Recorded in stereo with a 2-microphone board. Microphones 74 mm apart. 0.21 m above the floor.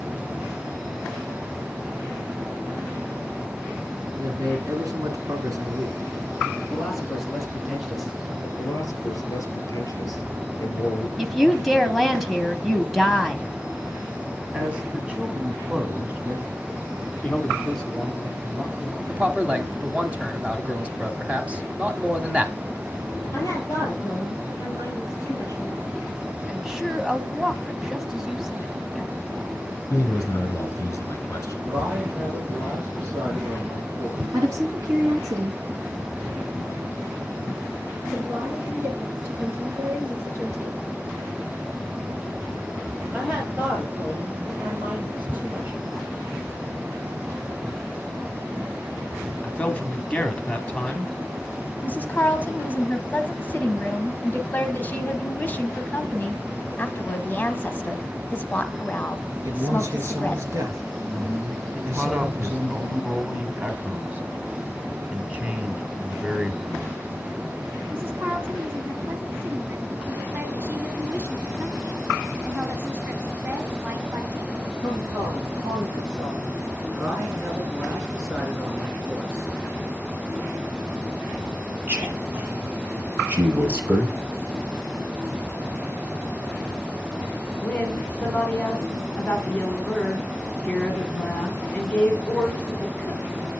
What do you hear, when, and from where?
4.2 s a man speaking: 60° right (ahead or behind), 2.0 m
6.7 s a man speaking: 5° right (ahead or behind), 6 m
8.6 s a man speaking: 55° left (ahead or behind), 3.5 m
11.2 s a woman speaking: centre (ahead or behind), 1.1 m
14.5 s a man speaking: 20° right (ahead or behind), 1.7 m
17.2 s a man speaking: 15° left (ahead or behind), 2 m
19.1 s a man speaking: 20° right (ahead or behind), 1.1 m
23.3 s a woman speaking: 50° left (ahead or behind), 5 m
26.5 s a woman speaking: 10° right (ahead or behind), 1.1 m
29.9 s a man speaking: 40° left (ahead or behind), 1.9 m
31.6 s a man speaking: 30° right (ahead or behind), 5 m
34.3 s a woman speaking: 50° right (ahead or behind), 2.0 m
38.1 s a woman speaking: 30° right (ahead or behind), 4.5 m
43.1 s a woman speaking: 25° right (ahead or behind), 6 m
49.4 s a man speaking: 15° left (ahead or behind), 1.2 m
51.8 s a woman speaking: 25° left (ahead or behind), 1.2 m
56.8 s a woman speaking: 25° left (ahead or behind), 1.1 m
59.4 s a man speaking: 40° right (ahead or behind), 3 m
61.8 s a man speaking: 20° right (ahead or behind), 1.2 m
67.9 s a woman speaking: 30° right (ahead or behind), 2 m
74.8 s a woman speaking: 5° right (ahead or behind), 7 m
76.9 s a man speaking: 15° right (ahead or behind), 3 m
81.9 s a man speaking: 25° right (ahead or behind), 4 m
87.6 s a woman speaking: 20° left (ahead or behind), 2 m